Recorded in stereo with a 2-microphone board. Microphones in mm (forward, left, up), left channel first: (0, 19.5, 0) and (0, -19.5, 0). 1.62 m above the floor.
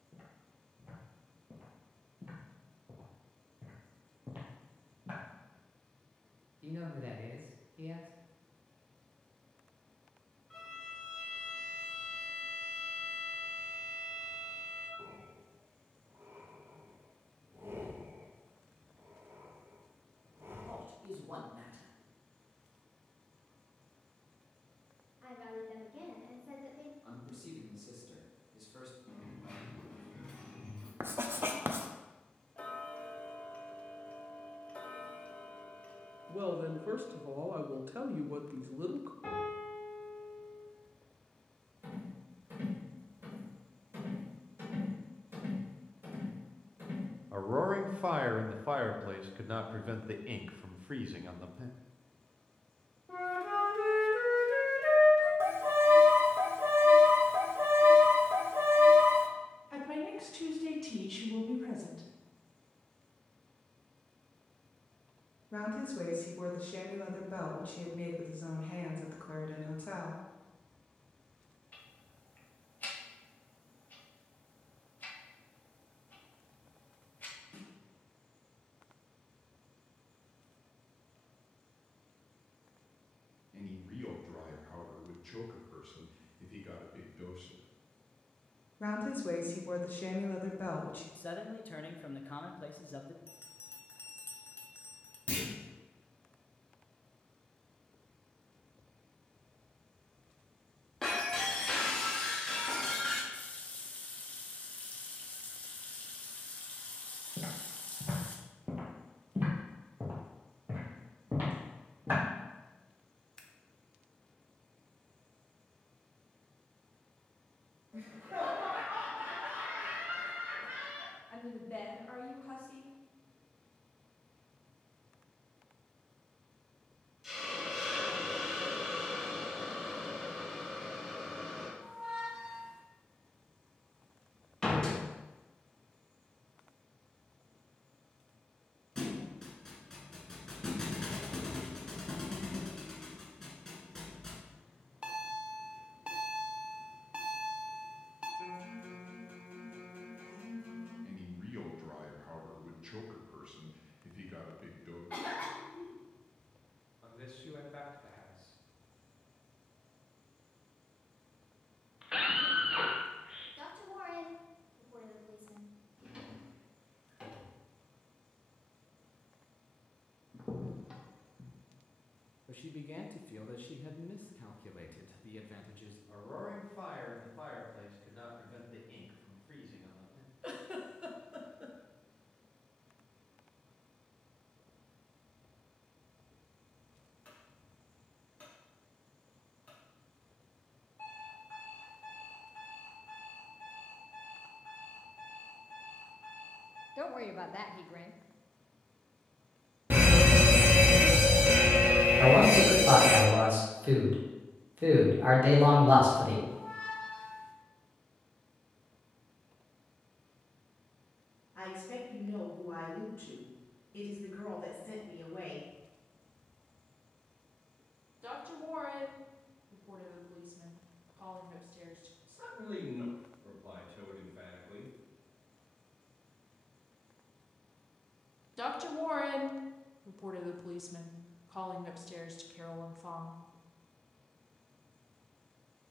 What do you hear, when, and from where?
0.1 s footsteps: 25° right (ahead or behind), 2 m; by 5.2 s 40° right (ahead or behind), 3 m
6.6 s a man speaking: 50° right (ahead or behind), 1.2 m
10.5 s a violin: 10° left (ahead or behind), 2 m
15.0 s breathing: 75° right (ahead or behind), 0.6 m
20.7 s a man speaking: 55° right (ahead or behind), 1.6 m
25.2 s a woman speaking: 30° right (ahead or behind), 3 m
27.0 s a man speaking: 5° right (ahead or behind), 2.0 m
29.1 s a dropped coin: 20° left (ahead or behind), 1.9 m
31.0 s writing: 70° right (ahead or behind), 0.5 m
32.6 s ticking: 30° left (ahead or behind), 0.7 m
36.3 s a woman speaking: 60° right (ahead or behind), 0.6 m
39.2 s a piano: 40° left (ahead or behind), 2.5 m
41.8 s a rattle: 85° right, 2.5 m
47.3 s a man speaking: 35° right (ahead or behind), 0.6 m
53.1 s a flute: 10° left (ahead or behind), 1.2 m
55.4 s a violin: 80° right, 0.6 m
59.7 s a woman speaking: 10° left (ahead or behind), 1.4 m
65.5 s a woman speaking: 45° left (ahead or behind), 1.6 m
71.7 s ticking: 50° left (ahead or behind), 1.1 m
77.5 s a snare drum: 50° left (ahead or behind), 1.5 m
83.5 s a man speaking: 5° left (ahead or behind), 1.1 m
88.8 s a woman speaking: 50° left (ahead or behind), 1.0 m
91.2 s a man speaking: 45° left (ahead or behind), 0.7 m
93.3 s a bell: 75° left (ahead or behind), 0.6 m
95.3 s a clunk: 45° left (ahead or behind), 3 m
101.0 s breaking glass: 15° left (ahead or behind), 1.4 m
103.3 s a running tap: 40° left (ahead or behind), 0.9 m
107.4 s footsteps: 20° right (ahead or behind), 1.8 m; by 112.2 s 60° right (ahead or behind), 3.5 m
113.4 s scissors: 15° left (ahead or behind), 0.8 m
117.9 s laughter: 80° right, 2 m
121.3 s a woman speaking: 40° left (ahead or behind), 1.7 m
127.2 s a hiss: 5° right (ahead or behind), 1.7 m
131.8 s a squeak: 10° right (ahead or behind), 1.5 m
134.6 s a door slam: 20° left (ahead or behind), 1.7 m
138.9 s a thud: 15° left (ahead or behind), 1.7 m
144.5 s a bell: 25° right (ahead or behind), 0.9 m
148.4 s a guitar: 50° right (ahead or behind), 2.5 m
151.0 s a man speaking: 25° right (ahead or behind), 1.3 m
155.1 s a cough: 45° left (ahead or behind), 3 m
157.0 s a man speaking: 20° left (ahead or behind), 1.6 m
162.0 s a scream: 20° right (ahead or behind), 1.1 m
163.6 s a woman speaking: 35° right (ahead or behind), 1.3 m
166.0 s a drawer: 25° right (ahead or behind), 1.3 m
170.3 s a crack: 20° right (ahead or behind), 1.0 m
172.5 s a man speaking: 45° left (ahead or behind), 0.7 m
176.1 s a man speaking: 25° left (ahead or behind), 2 m
180.4 s a giggle: 25° right (ahead or behind), 0.8 m
187.2 s a clunk: 40° left (ahead or behind), 2 m
191.0 s an alarm clock: 70° left (ahead or behind), 2 m
197.0 s a woman speaking: 30° left (ahead or behind), 0.6 m
199.9 s a fire alarm: 60° right (ahead or behind), 1.4 m
202.2 s a man speaking: 60° right (ahead or behind), 1.9 m
206.5 s a squeak: 25° left (ahead or behind), 0.9 m
211.6 s a woman speaking: 60° left (ahead or behind), 2.5 m
218.2 s a woman speaking: 40° right (ahead or behind), 1.3 m
222.3 s a man speaking: 55° right (ahead or behind), 3 m
228.6 s a woman speaking: 5° right (ahead or behind), 0.9 m